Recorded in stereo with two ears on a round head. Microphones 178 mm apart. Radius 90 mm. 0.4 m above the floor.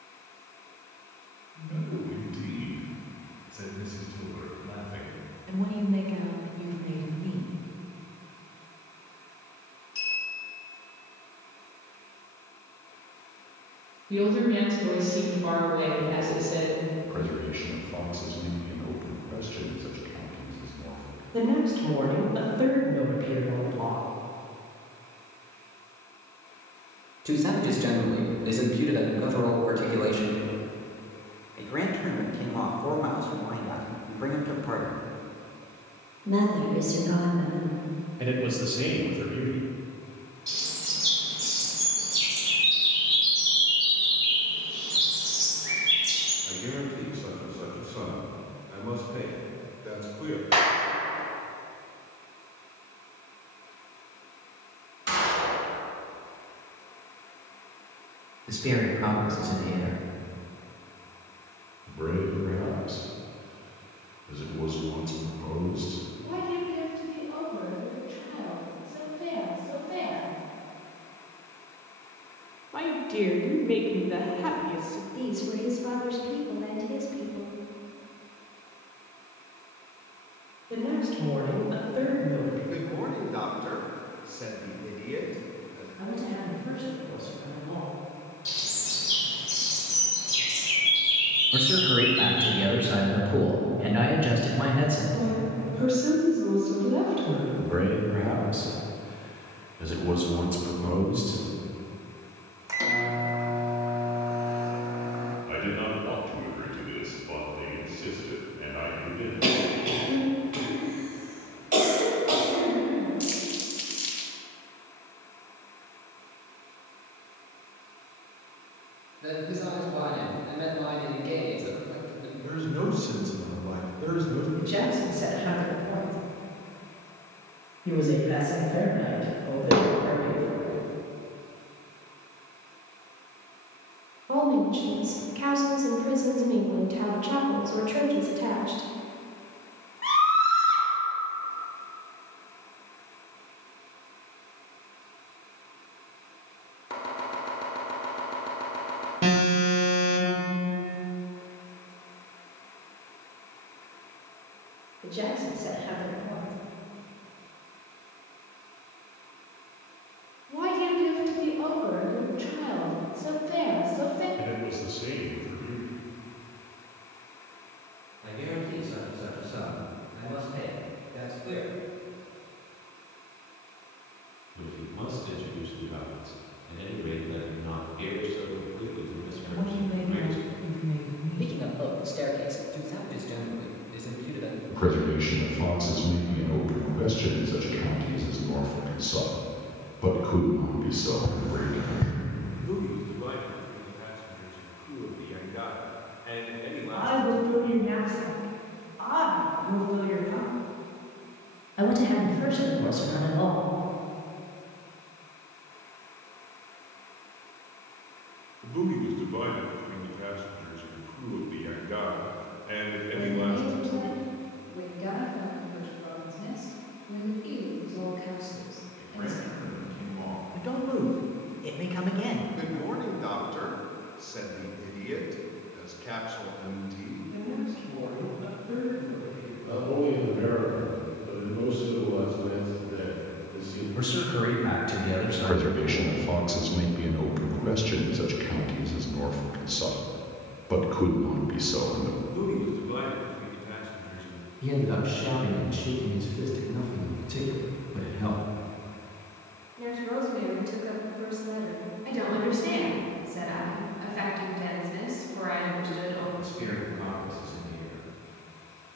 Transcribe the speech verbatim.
No, indeed, said Missus Toller, laughing. And what do you make out that you've made of me? The older man's voice seemed far away as it said, Preservation of foxes may be an open question in such counties as Norfolk. The next morning, a third note appeared on the block. To savages generally, it is imputed a guttural articulation. A grand tournament came off four miles from Wyandotte, and Brigham took part. Mother is her godmother. And it was the same with her beauty. I guarantee such and such a sum. I must pay it. That's clear. The spirit of progress is in the air. Bray, perhaps, as it was once proposed. Why give him to the ogre for your child? So fair, so fair. My dear, you make me the happiest. These were his father's people and his people. The next morning, a third note appeared. Good morning, doctor, said the idiot. Come to have your first fill, so come along. Mercer hurried back to the other side of the pool, and I adjusted my headset. Why, Persephone must have left her. Bray, perhaps, as it was once proposed. I did not want to agree to this, but they insisted, and I gave in. Then his eyes widened and met mine in a gaze that reflected the... There is no sense in our life. There is no... Jackson said half her point. He was a passing fair knight, open, very open. All mansions, castles, and prisons of England have chapels or churches attached. Jackson said half her point. Why give gift to the ogre your child? So fair, so fair. And it was the same with her beauty. I guarantee such and such a sum. I must pay it. That's clear. But if you must introduce new habits, at any rate let it not veer so completely from Miss Harrison's greatest... And what do you make out that you've made of me? Speaking of oak, the staircase, to savages generally, is imputed a... The preservation of foxes may be an open question in such counties as Norfolk and Suffolk, but could not be so in a great country. Louis was divided between the passengers and crew of the Jangada, and if any last... I will fill your knapsack. I will fill your cup. I want to have you first of course, so come along. The booty was divided between the passengers and crew of the Jangada, and if any lasted... When the males were ready, the Jangada found the first robin's nest, when the field was all castles. A grand tournament came off. Don't move. It may come again. Good morning, doctor, said the idiot, as Capsule M D. The next morning, a third note appeared. Not only in America, but in most civilized lands today, it seems... Mercer hurried back to the other side. Preservation of foxes may be an open question in such counties as Norfolk and Suffolk, but could not be so in the... Louis was divided between the passengers and... He ended up shouting and shaking his fist at nothing in particular, but it helped. Nurse Rosemary took up the first letter. I don't understand, said I, affecting denseness, for I understood only... The spirit of progress is in the air.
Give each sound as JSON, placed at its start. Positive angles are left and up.
{"t": 1.6, "sound": "a man speaking", "side_deg": -5, "distance_m": 1.6}
{"t": 5.5, "sound": "a woman speaking", "side_deg": -35, "distance_m": 0.9}
{"t": 9.9, "sound": "a clink", "side_deg": 20, "distance_m": 2.0}
{"t": 14.1, "sound": "a woman speaking", "side_deg": -25, "distance_m": 1.3}
{"t": 17.0, "sound": "a man speaking", "side_deg": -10, "distance_m": 1.3}
{"t": 21.3, "sound": "a woman speaking", "side_deg": -25, "distance_m": 1.2}
{"t": 27.2, "sound": "a man speaking", "side_deg": -20, "distance_m": 1.2}
{"t": 31.6, "sound": "a man speaking", "side_deg": 15, "distance_m": 0.8}
{"t": 36.2, "sound": "a woman speaking", "side_deg": -35, "distance_m": 1.4}
{"t": 38.2, "sound": "a man speaking", "side_deg": -25, "distance_m": 0.9}
{"t": 40.5, "sound": "a bird", "side_deg": -20, "distance_m": 1.5}
{"t": 46.4, "sound": "a man speaking", "side_deg": -15, "distance_m": 1.0}
{"t": 50.5, "sound": "a clap", "side_deg": -35, "distance_m": 1.6}
{"t": 55.1, "sound": "a gunshot", "side_deg": -60, "distance_m": 2.0}
{"t": 58.5, "sound": "a man speaking", "side_deg": -20, "distance_m": 1.2}
{"t": 61.9, "sound": "a man speaking", "side_deg": 5, "distance_m": 1.5}
{"t": 66.2, "sound": "a woman speaking", "side_deg": -40, "distance_m": 2.0}
{"t": 72.7, "sound": "a woman speaking", "side_deg": 5, "distance_m": 0.8}
{"t": 75.2, "sound": "a woman speaking", "side_deg": 0, "distance_m": 1.4}
{"t": 80.7, "sound": "a woman speaking", "side_deg": -30, "distance_m": 1.9}
{"t": 82.7, "sound": "a man speaking", "side_deg": -10, "distance_m": 1.0}
{"t": 86.0, "sound": "a woman speaking", "side_deg": -65, "distance_m": 2.0}
{"t": 88.5, "sound": "a bird", "side_deg": 15, "distance_m": 1.3}
{"t": 91.5, "sound": "a man speaking", "side_deg": -10, "distance_m": 0.9}
{"t": 95.1, "sound": "a woman speaking", "side_deg": -35, "distance_m": 1.6}
{"t": 97.6, "sound": "a man speaking", "side_deg": -10, "distance_m": 0.9}
{"t": 102.7, "sound": "a microwave", "side_deg": -15, "distance_m": 0.7}
{"t": 105.5, "sound": "a man speaking", "side_deg": -40, "distance_m": 1.8}
{"t": 109.4, "sound": "a cough", "side_deg": -45, "distance_m": 1.7}
{"t": 113.2, "sound": "crumpling", "side_deg": 5, "distance_m": 0.8}
{"t": 119.2, "sound": "a man speaking", "side_deg": -45, "distance_m": 1.9}
{"t": 122.4, "sound": "a man speaking", "side_deg": -35, "distance_m": 1.0}
{"t": 124.6, "sound": "a woman speaking", "side_deg": -45, "distance_m": 1.6}
{"t": 127.8, "sound": "a man speaking", "side_deg": 25, "distance_m": 2.0}
{"t": 129.7, "sound": "hammering", "side_deg": -55, "distance_m": 0.9}
{"t": 134.3, "sound": "a woman speaking", "side_deg": -40, "distance_m": 1.2}
{"t": 140.0, "sound": "a scream", "side_deg": 40, "distance_m": 1.8}
{"t": 146.9, "sound": "chopping", "side_deg": 25, "distance_m": 1.3}
{"t": 149.2, "sound": "an alarm", "side_deg": -30, "distance_m": 0.9}
{"t": 155.0, "sound": "a woman speaking", "side_deg": -30, "distance_m": 1.4}
{"t": 160.5, "sound": "a woman speaking", "side_deg": -15, "distance_m": 1.3}
{"t": 164.4, "sound": "a man speaking", "side_deg": 30, "distance_m": 1.2}
{"t": 168.2, "sound": "a man speaking", "side_deg": -40, "distance_m": 1.3}
{"t": 174.6, "sound": "a man speaking", "side_deg": -35, "distance_m": 1.8}
{"t": 179.4, "sound": "a woman speaking", "side_deg": -30, "distance_m": 1.9}
{"t": 181.4, "sound": "a man speaking", "side_deg": -5, "distance_m": 1.0}
{"t": 182.7, "sound": "a man speaking", "side_deg": 20, "distance_m": 0.9}
{"t": 184.7, "sound": "a man speaking", "side_deg": 25, "distance_m": 1.3}
{"t": 191.2, "sound": "tapping", "side_deg": 15, "distance_m": 0.6}
{"t": 192.6, "sound": "a man speaking", "side_deg": 15, "distance_m": 0.9}
{"t": 196.9, "sound": "a woman speaking", "side_deg": -50, "distance_m": 1.6}
{"t": 201.8, "sound": "a woman speaking", "side_deg": 40, "distance_m": 1.5}
{"t": 208.6, "sound": "a man speaking", "side_deg": -35, "distance_m": 0.9}
{"t": 213.1, "sound": "a woman speaking", "side_deg": 35, "distance_m": 1.2}
{"t": 219.0, "sound": "a man speaking", "side_deg": -55, "distance_m": 1.9}
{"t": 220.5, "sound": "a man speaking", "side_deg": 5, "distance_m": 0.9}
{"t": 222.6, "sound": "a man speaking", "side_deg": 0, "distance_m": 0.9}
{"t": 227.3, "sound": "a woman speaking", "side_deg": -35, "distance_m": 1.8}
{"t": 229.6, "sound": "a man speaking", "side_deg": -50, "distance_m": 1.7}
{"t": 233.9, "sound": "a man speaking", "side_deg": 20, "distance_m": 1.0}
{"t": 235.4, "sound": "a man speaking", "side_deg": 0, "distance_m": 0.8}
{"t": 242.2, "sound": "a man speaking", "side_deg": 40, "distance_m": 1.1}
{"t": 244.6, "sound": "a man speaking", "side_deg": 5, "distance_m": 1.5}
{"t": 249.8, "sound": "a woman speaking", "side_deg": -25, "distance_m": 1.6}
{"t": 252.1, "sound": "a woman speaking", "side_deg": -50, "distance_m": 2.0}
{"t": 256.4, "sound": "a man speaking", "side_deg": -35, "distance_m": 2.0}